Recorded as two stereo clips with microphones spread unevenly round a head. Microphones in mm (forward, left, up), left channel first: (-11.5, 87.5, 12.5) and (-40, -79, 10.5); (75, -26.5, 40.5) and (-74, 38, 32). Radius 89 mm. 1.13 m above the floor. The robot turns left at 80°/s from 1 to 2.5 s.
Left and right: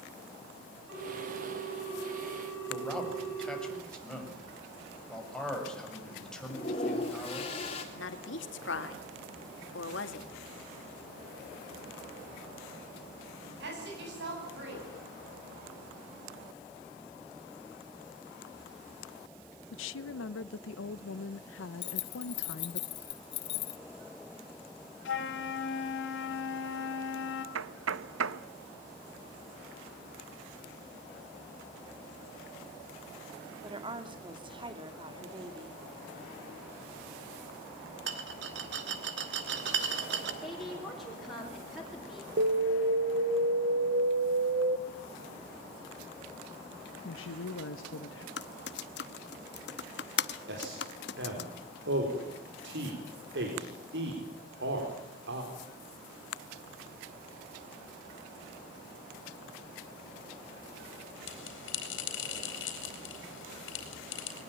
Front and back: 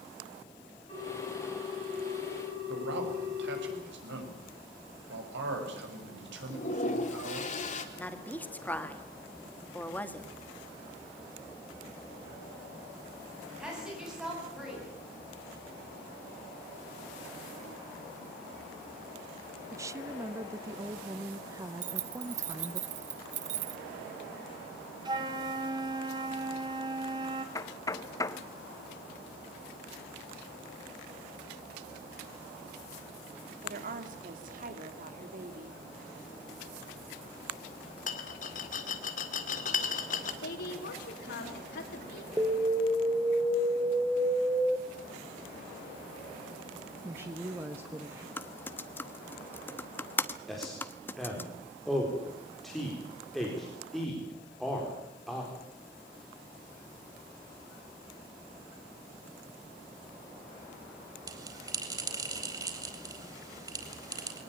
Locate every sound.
0.9 s a ringtone: 85° right, 7 m; by 3.7 s 155° left, 7 m
2.7 s a man speaking: 165° left, 6.5 m
6.5 s a toilet flushing: 20° left, 2.5 m
8.0 s a woman speaking: 55° left, 2.5 m
13.6 s a woman speaking: 115° right, 10 m
19.7 s a woman speaking: 85° left, 0.6 m
21.8 s keys jangling: 105° left, 0.7 m
25.1 s a flute: 90° left, 2 m
27.6 s knocking: 95° right, 0.6 m
33.6 s a woman speaking: 160° right, 2.5 m
38.1 s a rattle: 70° right, 2 m
40.4 s a woman speaking: 10° right, 3.5 m
42.4 s an alarm: 125° right, 1.2 m
47.0 s a woman speaking: 80° left, 1.2 m
48.4 s typing on a keyboard: 55° left, 0.8 m
50.5 s a man speaking: 115° right, 4 m
61.3 s a bell: 90° left, 4.5 m